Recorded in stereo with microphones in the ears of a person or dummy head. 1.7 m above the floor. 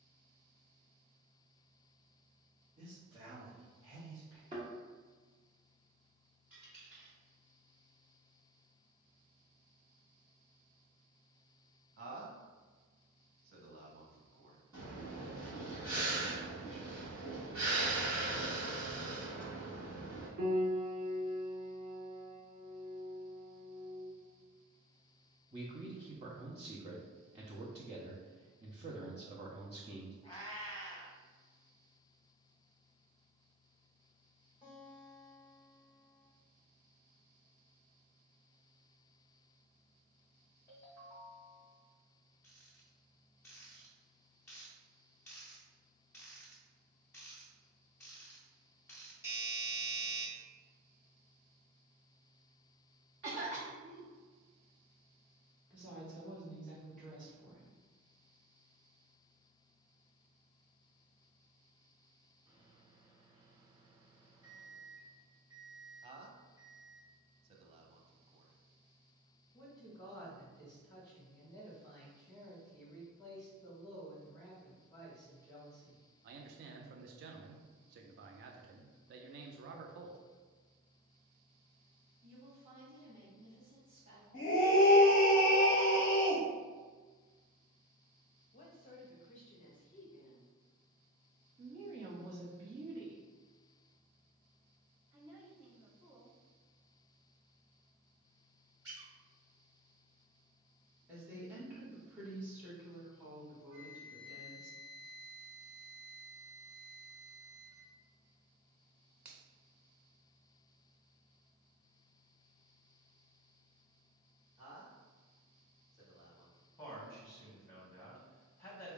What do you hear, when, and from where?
2.8 s a man speaking: 35° right (ahead or behind), 1.1 m; by 4.4 s centre (ahead or behind), 1.7 m
4.5 s a thud: 20° right (ahead or behind), 1.1 m
6.5 s a dropped coin: 10° right (ahead or behind), 1.0 m
12.0 s a man speaking: 60° right (ahead or behind), 1.4 m
14.7 s breathing: 15° right (ahead or behind), 1.2 m
20.4 s a piano: 50° right (ahead or behind), 0.8 m
25.5 s a man speaking: 20° right (ahead or behind), 0.5 m
30.2 s a cat meowing: 20° left (ahead or behind), 1.2 m
34.6 s a guitar: centre (ahead or behind), 1.3 m
40.7 s a ringtone: 15° left (ahead or behind), 1.2 m
42.4 s a rattle: 5° left (ahead or behind), 0.5 m
49.2 s a doorbell: 10° right (ahead or behind), 1.0 m
53.2 s a cough: 30° right (ahead or behind), 0.7 m
55.7 s a woman speaking: 10° left (ahead or behind), 0.9 m
62.5 s a microwave: 15° right (ahead or behind), 0.5 m
66.0 s a man speaking: 30° right (ahead or behind), 0.7 m
69.5 s a man speaking: 20° left (ahead or behind), 1.1 m
76.2 s a man speaking: 55° right (ahead or behind), 0.5 m
82.2 s a woman speaking: 55° right (ahead or behind), 1.4 m
84.3 s a scream: 30° left (ahead or behind), 0.8 m
88.5 s a woman speaking: 40° left (ahead or behind), 0.7 m
91.6 s a woman speaking: 40° right (ahead or behind), 1.0 m
95.1 s a woman speaking: 30° right (ahead or behind), 1.3 m
98.8 s a squeak: 15° right (ahead or behind), 1.6 m
101.1 s a woman speaking: 10° right (ahead or behind), 1.4 m
103.7 s a flute: 60° right (ahead or behind), 1.0 m
109.2 s a finger snap: 15° right (ahead or behind), 0.6 m
114.6 s a man speaking: 10° right (ahead or behind), 1.9 m
116.8 s a man speaking: 15° left (ahead or behind), 1.5 m